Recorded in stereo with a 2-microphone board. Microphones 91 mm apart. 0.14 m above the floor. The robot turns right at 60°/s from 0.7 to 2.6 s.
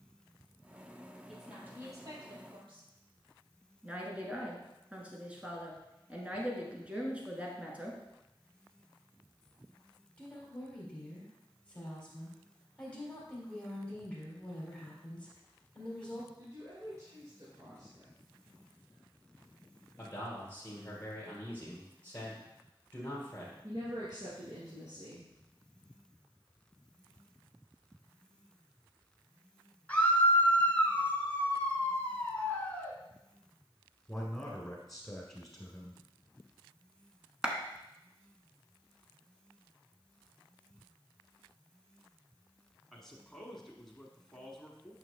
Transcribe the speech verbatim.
It's not to be expected, of course. Neither did I, answered his father, and neither did the Germans for that matter. Do not worry, dear, said Ozma. I do not think we are in danger, whatever happens, and the result... Did you ever taste the prospect? Abdallah, seeing her very uneasy, said, Do not fret. He never accepted intimacy. Why not erect statues to him? I supposed it was what the falls were for.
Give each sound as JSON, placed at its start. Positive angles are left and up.
{"t": 1.3, "sound": "a woman speaking", "azimuth_deg": 180, "distance_m": 3.5}
{"t": 3.8, "sound": "a woman speaking", "side_deg": -15, "distance_m": 2.0}
{"t": 10.2, "sound": "a woman speaking", "side_deg": 10, "distance_m": 3.5}
{"t": 16.4, "sound": "a woman speaking", "side_deg": -35, "distance_m": 2.5}
{"t": 20.0, "sound": "a man speaking", "side_deg": 20, "distance_m": 2.5}
{"t": 23.6, "sound": "a woman speaking", "side_deg": -50, "distance_m": 2.0}
{"t": 29.9, "sound": "a scream", "side_deg": 15, "distance_m": 1.8}
{"t": 34.1, "sound": "a man speaking", "side_deg": 5, "distance_m": 1.3}
{"t": 37.4, "sound": "a clap", "side_deg": -5, "distance_m": 1.1}
{"t": 42.9, "sound": "a man speaking", "side_deg": 5, "distance_m": 1.3}